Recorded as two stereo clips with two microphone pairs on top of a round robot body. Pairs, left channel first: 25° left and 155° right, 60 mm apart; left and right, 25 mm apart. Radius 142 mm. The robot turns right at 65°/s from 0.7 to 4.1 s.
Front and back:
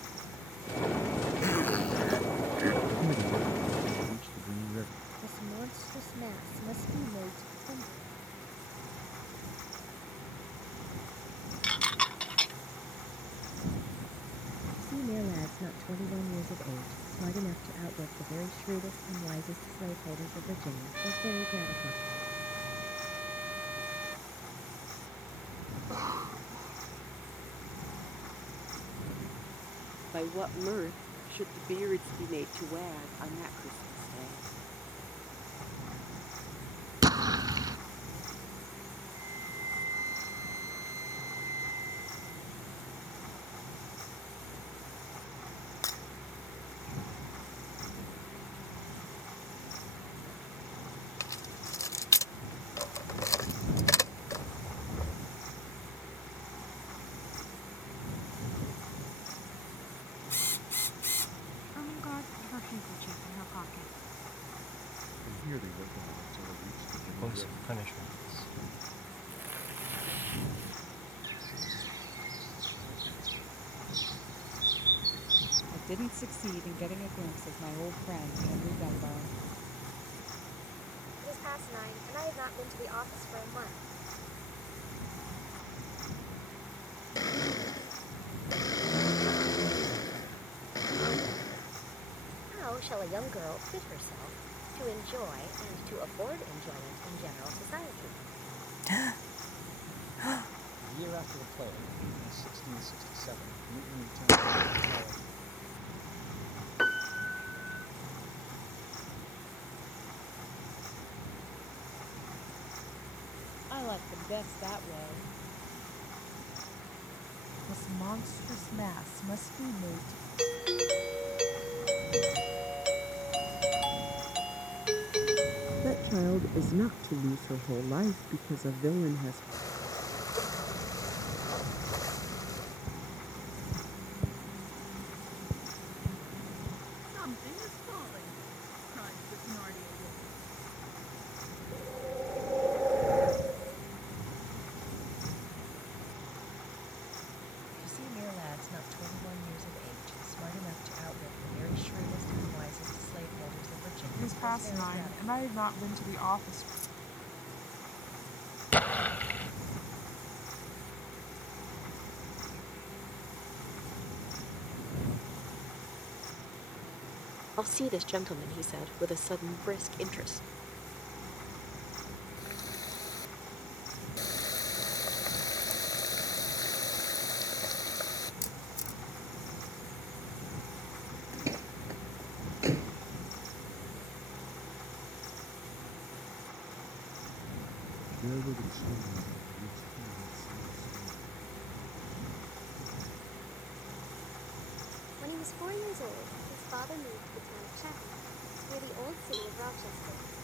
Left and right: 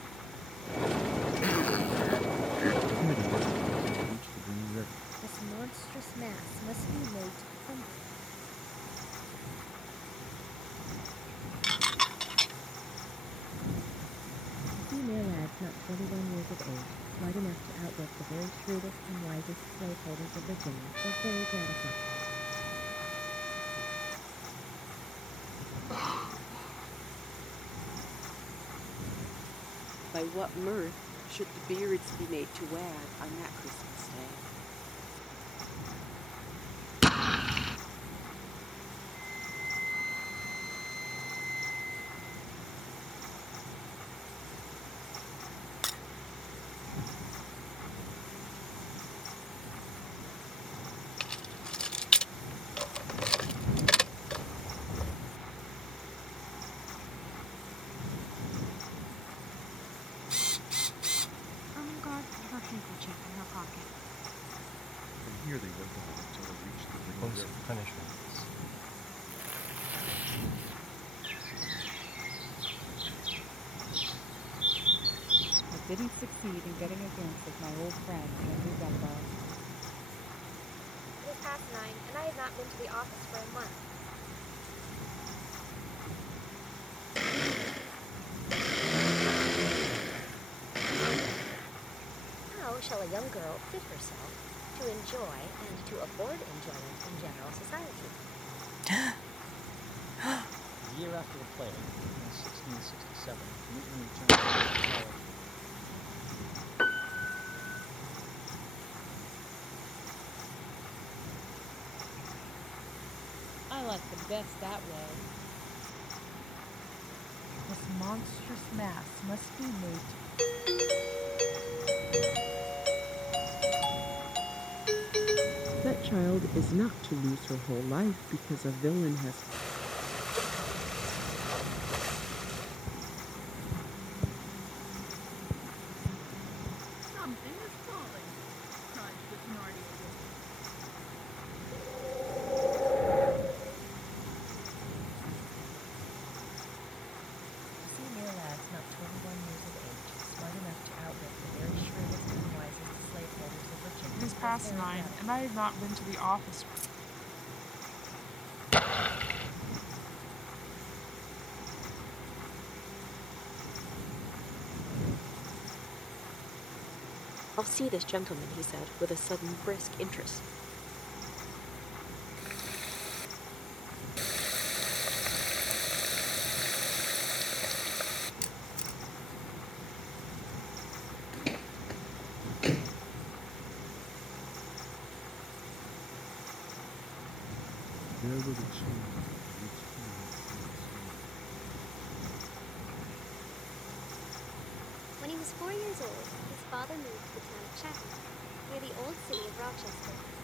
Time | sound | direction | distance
1.4 | a zipper | 70° left | ?
2.8 | a man speaking | 165° right | ?
5.2 | a woman speaking | 175° right | ?
11.6 | dishes clattering | 70° left | ?
14.7 | a woman speaking | 70° right | ?
20.9 | a trumpet | 140° left | ?
25.8 | a cough | straight behind | ?
30.1 | a woman speaking | 160° right | ?
37.0 | an explosion | 170° right | ?
39.1 | a flute | 170° left | ?
45.8 | breaking glass | 5° right | ?
51.2 | keys jangling | 45° left | ?
60.3 | a drill | 25° right | ?
61.8 | a woman speaking | 35° right | ?
65.2 | a man speaking | 165° right | ?
67.2 | a man speaking | 95° left | ?
69.3 | tearing paper | 95° right | ?
71.2 | a bird | 130° right | ?
75.7 | a woman speaking | 55° right | ?
81.2 | a woman speaking | 120° right | ?
87.2 | a blender | 10° left | ?
92.5 | a woman speaking | 140° left | ?
98.8 | a gasp | 20° right | ?
100.8 | a man speaking | 140° right | ?
104.3 | an explosion | 50° left | ?
106.8 | a piano | 115° left | ?
113.7 | a woman speaking | 30° right | ?
117.7 | a woman speaking | 50° left | ?
120.4 | a doorbell | 130° left | ?
125.8 | a woman speaking | 170° left | ?
129.5 | breathing | 20° left | ?
132.9 | tapping | 145° right | ?
137.1 | a woman speaking | 95° right | ?
141.7 | a whoosh | 140° left | ?
147.8 | a woman speaking | 80° right | ?
154.2 | a woman speaking | straight ahead | ?
156.8 | a dropped coin | 10° left | ?
158.7 | an explosion | 85° left | ?
167.6 | a woman speaking | 130° left | ?
172.4 | a running tap | 15° left | ?
178.4 | a camera shutter | 40° left | ?
181.3 | a door slam | 170° left | ?
188.2 | a man speaking | 130° right | ?
195.2 | a woman speaking | 155° right | ?
199.3 | a cowbell | 55° right | ?